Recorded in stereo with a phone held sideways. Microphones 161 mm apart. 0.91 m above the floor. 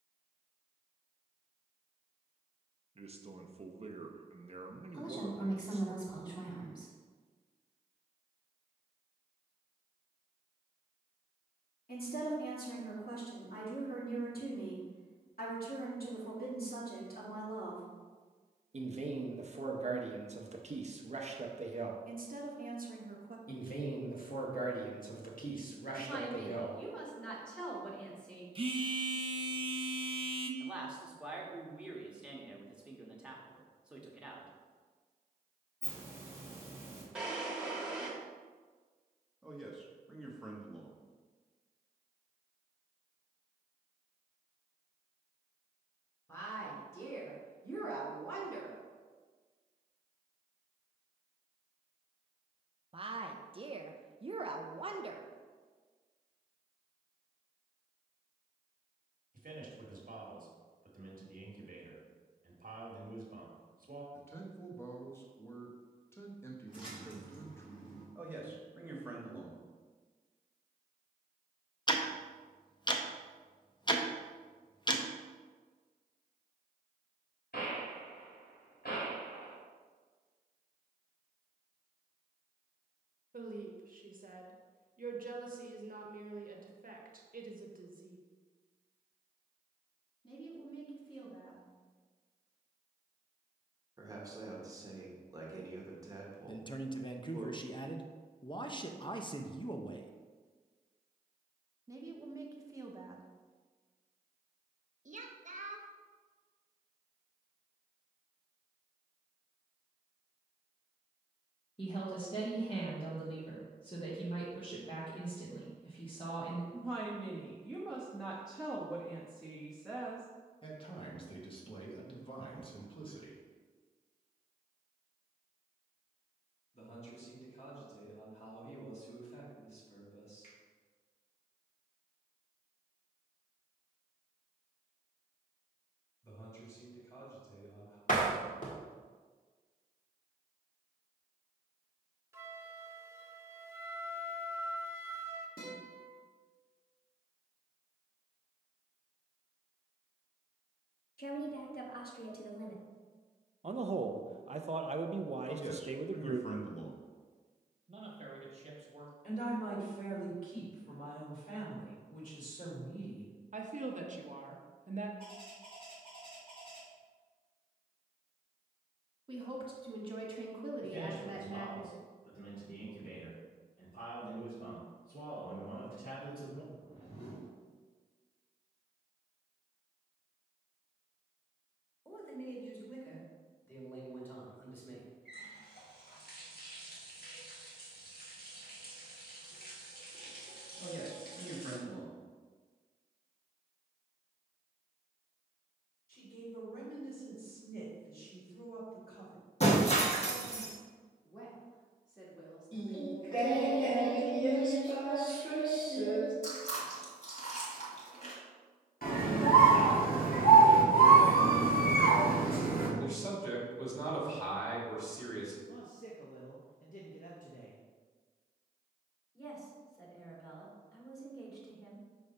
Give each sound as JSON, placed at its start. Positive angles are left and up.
{"t": 3.0, "sound": "a man speaking", "side_deg": -40, "distance_m": 0.6}
{"t": 4.9, "sound": "a woman speaking", "side_deg": 25, "distance_m": 1.9}
{"t": 11.9, "sound": "a woman speaking", "side_deg": 70, "distance_m": 2.0}
{"t": 18.7, "sound": "a man speaking", "side_deg": -45, "distance_m": 0.6}
{"t": 22.1, "sound": "a woman speaking", "side_deg": -65, "distance_m": 1.0}
{"t": 23.5, "sound": "a man speaking", "side_deg": 60, "distance_m": 1.2}
{"t": 26.0, "sound": "a woman speaking", "side_deg": 5, "distance_m": 1.5}
{"t": 28.6, "sound": "a phone buzzing", "side_deg": -35, "distance_m": 0.8}
{"t": 30.6, "sound": "a man speaking", "side_deg": -5, "distance_m": 1.2}
{"t": 35.8, "sound": "a hiss", "side_deg": -15, "distance_m": 1.3}
{"t": 37.1, "sound": "a drawer", "side_deg": -5, "distance_m": 1.2}
{"t": 39.4, "sound": "a man speaking", "side_deg": 0, "distance_m": 1.0}
{"t": 46.3, "sound": "a woman speaking", "side_deg": 20, "distance_m": 2.5}
{"t": 52.9, "sound": "a woman speaking", "side_deg": -35, "distance_m": 0.5}
{"t": 59.3, "sound": "a man speaking", "side_deg": -60, "distance_m": 1.4}
{"t": 64.1, "sound": "a man speaking", "side_deg": 15, "distance_m": 0.9}
{"t": 66.7, "sound": "a splash", "side_deg": 30, "distance_m": 1.8}
{"t": 68.2, "sound": "a man speaking", "side_deg": -10, "distance_m": 1.3}
{"t": 71.9, "sound": "ticking", "side_deg": 30, "distance_m": 0.5}
{"t": 77.5, "sound": "a gunshot", "side_deg": 80, "distance_m": 2.5}
{"t": 83.3, "sound": "a woman speaking", "side_deg": -60, "distance_m": 1.0}
{"t": 90.2, "sound": "a woman speaking", "side_deg": 30, "distance_m": 1.6}
{"t": 94.0, "sound": "a man speaking", "side_deg": -20, "distance_m": 1.2}
{"t": 96.5, "sound": "a man speaking", "side_deg": 30, "distance_m": 0.5}
{"t": 101.9, "sound": "a woman speaking", "side_deg": -20, "distance_m": 0.7}
{"t": 105.0, "sound": "a woman speaking", "side_deg": -50, "distance_m": 0.8}
{"t": 111.8, "sound": "a woman speaking", "side_deg": 30, "distance_m": 1.1}
{"t": 116.7, "sound": "a woman speaking", "side_deg": 0, "distance_m": 0.9}
{"t": 120.6, "sound": "a man speaking", "side_deg": 35, "distance_m": 1.2}
{"t": 126.7, "sound": "a man speaking", "side_deg": 45, "distance_m": 1.9}
{"t": 130.4, "sound": "a finger snap", "side_deg": 55, "distance_m": 2.0}
{"t": 136.2, "sound": "a man speaking", "side_deg": 15, "distance_m": 2.0}
{"t": 138.1, "sound": "a door slam", "side_deg": 55, "distance_m": 1.2}
{"t": 142.3, "sound": "a flute", "side_deg": -15, "distance_m": 0.6}
{"t": 145.6, "sound": "a guitar", "side_deg": 65, "distance_m": 1.9}
{"t": 151.2, "sound": "a woman speaking", "side_deg": 70, "distance_m": 1.1}
{"t": 153.6, "sound": "a man speaking", "side_deg": -45, "distance_m": 0.5}
{"t": 155.4, "sound": "a man speaking", "side_deg": 45, "distance_m": 0.7}
{"t": 157.9, "sound": "a man speaking", "side_deg": -40, "distance_m": 1.3}
{"t": 159.2, "sound": "a woman speaking", "side_deg": 55, "distance_m": 2.5}
{"t": 163.5, "sound": "a woman speaking", "side_deg": -50, "distance_m": 0.7}
{"t": 165.2, "sound": "a bird", "side_deg": 35, "distance_m": 2.5}
{"t": 169.3, "sound": "a woman speaking", "side_deg": -30, "distance_m": 1.4}
{"t": 170.8, "sound": "a man speaking", "side_deg": 60, "distance_m": 2.0}
{"t": 176.7, "sound": "a whoosh", "side_deg": 40, "distance_m": 1.8}
{"t": 182.1, "sound": "a man speaking", "side_deg": 15, "distance_m": 1.7}
{"t": 185.2, "sound": "a running tap", "side_deg": 75, "distance_m": 1.3}
{"t": 190.8, "sound": "a man speaking", "side_deg": 65, "distance_m": 2.5}
{"t": 196.1, "sound": "a woman speaking", "side_deg": 70, "distance_m": 2.5}
{"t": 199.6, "sound": "breaking glass", "side_deg": 45, "distance_m": 1.5}
{"t": 201.2, "sound": "a woman speaking", "side_deg": 25, "distance_m": 1.9}
{"t": 202.7, "sound": "singing", "side_deg": 30, "distance_m": 1.9}
{"t": 206.4, "sound": "chewing", "side_deg": 45, "distance_m": 1.5}
{"t": 209.0, "sound": "a scream", "side_deg": 65, "distance_m": 2.0}
{"t": 213.0, "sound": "a man speaking", "side_deg": 20, "distance_m": 1.9}
{"t": 215.7, "sound": "a man speaking", "side_deg": 55, "distance_m": 0.7}
{"t": 219.3, "sound": "a woman speaking", "side_deg": 20, "distance_m": 1.9}